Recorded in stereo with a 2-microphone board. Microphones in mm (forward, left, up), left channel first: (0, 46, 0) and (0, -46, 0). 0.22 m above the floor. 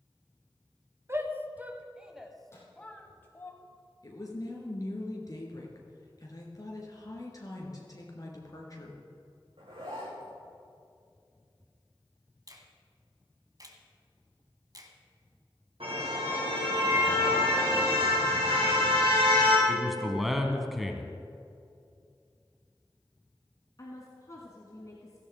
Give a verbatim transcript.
Mister Penis, turn to... It was now nearly daybreak, and I thought it high time to take my departure. It was the land of Canaan.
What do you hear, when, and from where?
1.1 s a shout: 30° right (ahead or behind), 1.3 m; by 3.5 s 25° left (ahead or behind), 1.3 m
2.5 s a microwave: 30° left (ahead or behind), 7 m
4.0 s a woman speaking: 40° left (ahead or behind), 3.5 m
9.6 s a zipper: 80° right, 7 m
12.5 s a finger snap: 40° right (ahead or behind), 1.6 m
15.8 s a car horn: 80° right, 5.5 m
19.7 s a man speaking: centre (ahead or behind), 1.8 m
23.8 s a woman speaking: 35° left (ahead or behind), 1.8 m